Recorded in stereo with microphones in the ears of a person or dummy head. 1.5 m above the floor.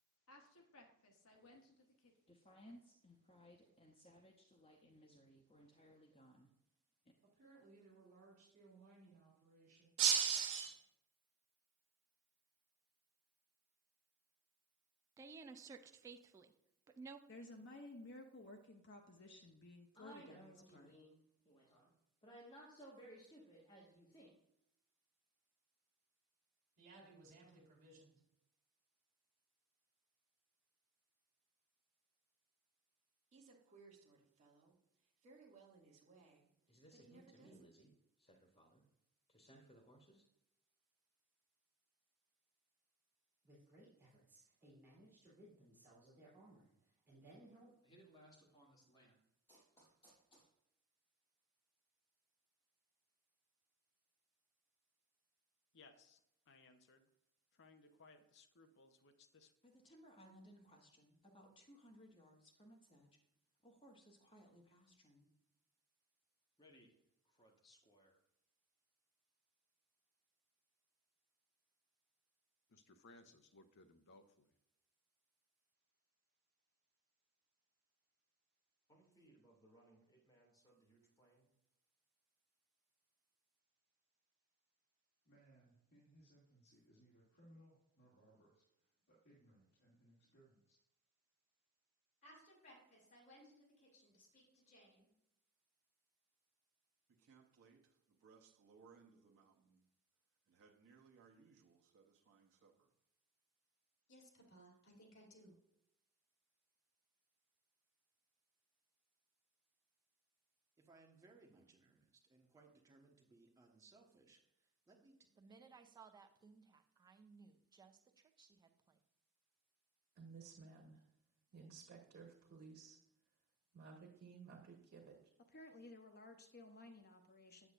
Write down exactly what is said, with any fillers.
After breakfast, I went into the kitchen. Defiance and pride and savage delight in misery were entirely gone. Apparently, there were large-scale mining operations. Diana searched faithfully, but no. There's a mighty miracle-working proposition being floated at this party. Mean, he went on, but I am not so very stupid as you think. The Abbey was amply provisioned. He's a queer sort of fellow, very well in his way. Is this a hint to me, Lizzie, said her father, to send for the horses? With great efforts, they managed to rid themselves of their armor, and then held hid at last upon this land. Yes, I answered, trying to quiet the scruples which this... By the timber island in question, about two hundred yards from its edge, a horse is quietly pasturing. Ready, cried the squire. Mister Francis looked at him doubtfully. Twenty feet above the running ape man stood the huge plane. Man, in his infancy, is neither criminal nor barbarous, but ignorant and inexperienced. After breakfast, I went into the kitchen to speak to Jane. We camped late, abreast the lower end of the mountain, and had nearly our usual satisfying supper. Yes, Papa, I think I do. If I am very much in earnest and quite determined to be unselfish, let me... T- the minute I saw that plumed hat, I knew just the trick she had played. And this man, the inspector of police, Mavriky Mavrikyevich. Apparently there were large-scale mining operations.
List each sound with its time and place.
0.3 s a woman speaking: 80° left, 1.3 m
2.3 s a woman speaking: 30° left (ahead or behind), 0.8 m
7.2 s a woman speaking: 45° right (ahead or behind), 3 m
10.0 s breaking glass: 40° right (ahead or behind), 2.5 m
15.2 s a woman speaking: 20° right (ahead or behind), 0.5 m
17.3 s a woman speaking: 60° left (ahead or behind), 0.7 m
20.0 s a woman speaking: 25° left (ahead or behind), 1.6 m
26.8 s a man speaking: 40° right (ahead or behind), 4 m
33.3 s a woman speaking: 40° right (ahead or behind), 2 m
36.7 s a man speaking: 30° left (ahead or behind), 1.0 m
43.4 s a man speaking: 10° right (ahead or behind), 3 m
47.8 s a man speaking: 25° left (ahead or behind), 2.5 m
49.5 s running footsteps: 10° left (ahead or behind), 3 m; by 50.5 s 30° left (ahead or behind), 3 m
55.7 s a man speaking: 65° left (ahead or behind), 0.8 m
59.6 s a woman speaking: 30° left (ahead or behind), 1.6 m
66.6 s a man speaking: 25° left (ahead or behind), 1.4 m
72.7 s a man speaking: 60° left (ahead or behind), 0.7 m
78.9 s a man speaking: 20° left (ahead or behind), 2.5 m
85.2 s a man speaking: 60° left (ahead or behind), 2.5 m
92.2 s a woman speaking: 45° left (ahead or behind), 3 m
97.1 s a man speaking: 80° right, 1.1 m
104.1 s a woman speaking: 65° left (ahead or behind), 2.5 m
110.8 s a man speaking: 15° right (ahead or behind), 1.3 m
115.4 s a woman speaking: 20° right (ahead or behind), 0.7 m
120.2 s a woman speaking: 55° right (ahead or behind), 1.4 m
125.4 s a woman speaking: 50° left (ahead or behind), 0.8 m